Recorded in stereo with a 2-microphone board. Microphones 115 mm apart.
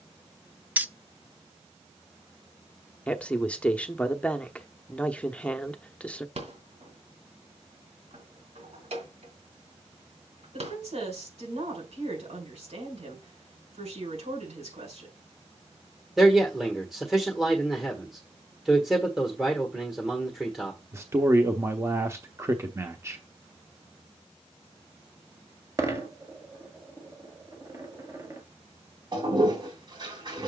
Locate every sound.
0.8 s keys jangling: 15° right (ahead or behind), 0.5 m
3.1 s a woman speaking: 10° left (ahead or behind), 0.8 m
6.3 s a rattle: 70° right (ahead or behind), 2.5 m
10.5 s a woman speaking: 65° right (ahead or behind), 4 m
16.2 s a man speaking: 5° right (ahead or behind), 1.4 m
20.9 s a man speaking: 25° right (ahead or behind), 0.8 m
25.8 s a dropped coin: 25° right (ahead or behind), 1.5 m
29.1 s a toilet flushing: 40° right (ahead or behind), 2.5 m